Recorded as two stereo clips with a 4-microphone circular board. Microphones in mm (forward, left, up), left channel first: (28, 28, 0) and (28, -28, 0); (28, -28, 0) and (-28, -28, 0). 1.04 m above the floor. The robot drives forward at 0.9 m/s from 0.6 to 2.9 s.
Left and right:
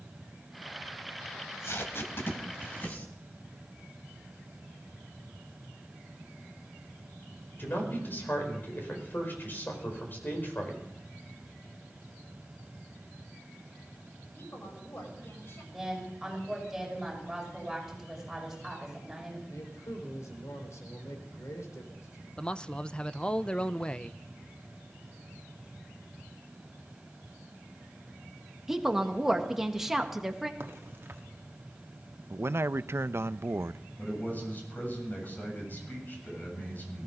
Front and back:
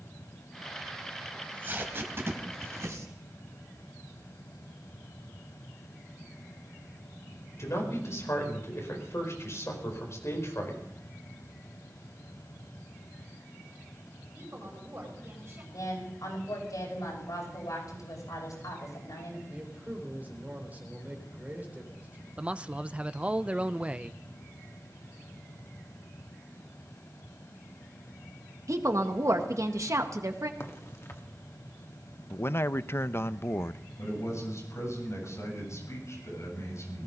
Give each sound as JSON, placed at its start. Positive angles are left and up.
{"t": 1.3, "sound": "tape being pulled", "azimuth_deg": 120, "distance_m": 1.9}
{"t": 7.6, "sound": "a man speaking", "azimuth_deg": 35, "distance_m": 5.0}
{"t": 14.3, "sound": "a woman speaking", "azimuth_deg": 140, "distance_m": 5.5}
{"t": 15.7, "sound": "a woman speaking", "azimuth_deg": -5, "distance_m": 6.0}
{"t": 19.5, "sound": "a man speaking", "azimuth_deg": 120, "distance_m": 3.0}
{"t": 22.4, "sound": "a man speaking", "azimuth_deg": 140, "distance_m": 0.5}
{"t": 28.7, "sound": "a woman speaking", "azimuth_deg": -170, "distance_m": 1.6}
{"t": 30.6, "sound": "a crack", "azimuth_deg": -40, "distance_m": 1.5}
{"t": 32.3, "sound": "a man speaking", "azimuth_deg": -45, "distance_m": 0.5}
{"t": 34.0, "sound": "a man speaking", "azimuth_deg": 30, "distance_m": 8.0}